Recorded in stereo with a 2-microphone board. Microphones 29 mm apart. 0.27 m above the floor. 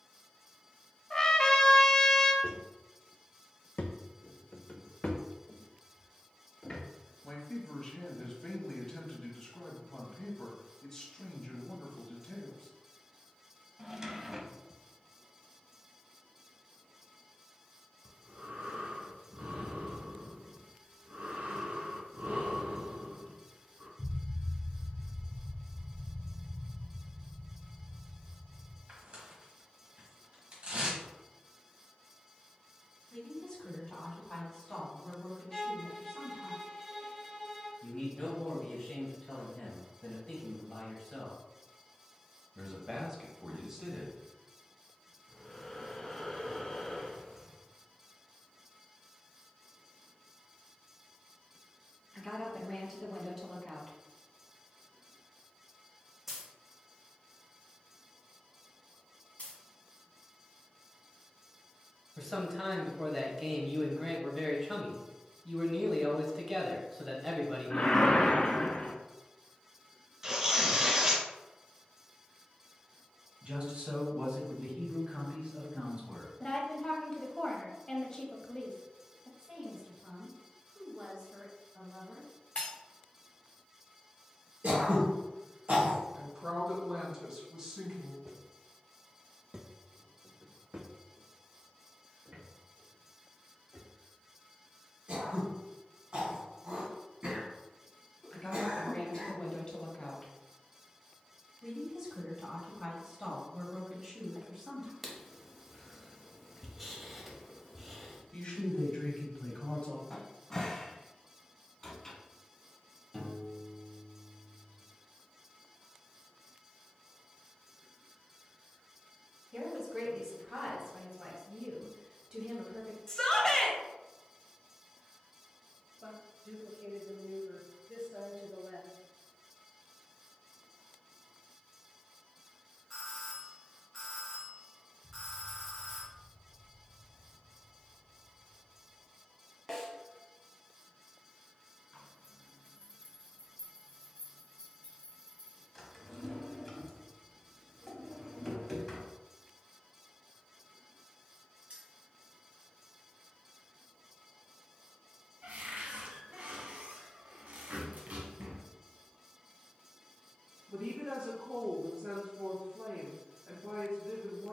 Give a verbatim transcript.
My feverish hand has vainly attempted to describe upon paper its strange and wonderful details. Leaving his critter to occupy the stall where broken shoe after some time. You need no more be ashamed of telling him than of thinking of by yourself. There's a basket for you to sit in. I got up and ran to the window to look out. For some time before that game, you and Grant were very chummy. You were nearly always together, so that everybody knew. Just so was it with the Hebrew companies of Gonsworth. But I've been talking to the coroner and the chief of police. But say, Mister Plum, who was her a lover? And proud Atlantis was sinking. Leaving his critter to occupy the stall where broken shoe after some time. Usually they drink and play cards all night. Harry was greatly surprised by his wife's view. To him, a perfect stop it! Buck duplicated the maneuver, this time to the left. But even as a coal that sends forth flame, and by its vivid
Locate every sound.
1.1 s a trumpet: 20° left (ahead or behind), 0.5 m
2.4 s footsteps: 40° left (ahead or behind), 0.9 m; by 6.9 s 20° left (ahead or behind), 1.7 m
7.2 s a man speaking: 15° left (ahead or behind), 1.5 m
13.8 s a drawer: 15° right (ahead or behind), 0.5 m
18.1 s breathing: 65° right (ahead or behind), 0.9 m
24.0 s an explosion: 35° left (ahead or behind), 1.9 m
28.9 s tearing paper: 45° right (ahead or behind), 1.4 m
33.1 s a woman speaking: 30° left (ahead or behind), 1.8 m
35.5 s a violin: centre (ahead or behind), 0.8 m
37.8 s a man speaking: 25° left (ahead or behind), 1.2 m
42.5 s a man speaking: 15° right (ahead or behind), 1.0 m
45.3 s breathing: 20° left (ahead or behind), 0.9 m
52.1 s a woman speaking: 5° right (ahead or behind), 1.9 m
56.3 s a dropped coin: 10° right (ahead or behind), 1.5 m
59.4 s a dropped coin: 55° left (ahead or behind), 1.1 m
62.2 s a man speaking: 5° right (ahead or behind), 1.0 m
67.7 s a whoosh: 45° left (ahead or behind), 0.7 m
70.2 s tearing paper: 20° right (ahead or behind), 1.5 m
73.4 s a man speaking: 35° right (ahead or behind), 1.6 m
76.4 s a woman speaking: 20° left (ahead or behind), 1.0 m
79.4 s a woman speaking: 25° right (ahead or behind), 1.3 m
82.5 s breaking glass: 40° left (ahead or behind), 1.4 m
84.6 s throat clearing: 80° right, 2.0 m
86.1 s a woman speaking: 25° right (ahead or behind), 1.1 m
88.2 s footsteps: centre (ahead or behind), 1.1 m; by 93.9 s 55° right (ahead or behind), 2.5 m
95.1 s throat clearing: 45° right (ahead or behind), 1.7 m
98.3 s a woman speaking: 30° left (ahead or behind), 1.2 m
101.6 s a woman speaking: 20° right (ahead or behind), 1.6 m
105.0 s writing: 5° right (ahead or behind), 0.9 m
108.3 s a woman speaking: 40° left (ahead or behind), 1.4 m
110.1 s a cupboard door: 15° left (ahead or behind), 0.8 m
113.1 s a piano: 5° right (ahead or behind), 1.3 m
119.5 s a woman speaking: 25° right (ahead or behind), 1.4 m
123.1 s a shout: 20° left (ahead or behind), 0.9 m
126.0 s a woman speaking: 25° right (ahead or behind), 1.0 m
132.9 s a doorbell: centre (ahead or behind), 1.5 m
135.0 s an explosion: 15° left (ahead or behind), 1.2 m
139.7 s a snare drum: 5° left (ahead or behind), 1.3 m
141.9 s a zipper: 35° left (ahead or behind), 1.8 m
145.8 s a drawer: 5° left (ahead or behind), 1.0 m
151.7 s keys jangling: 55° right (ahead or behind), 1.4 m
155.4 s a cupboard door: 60° right (ahead or behind), 0.9 m
160.7 s a woman speaking: 40° right (ahead or behind), 1.4 m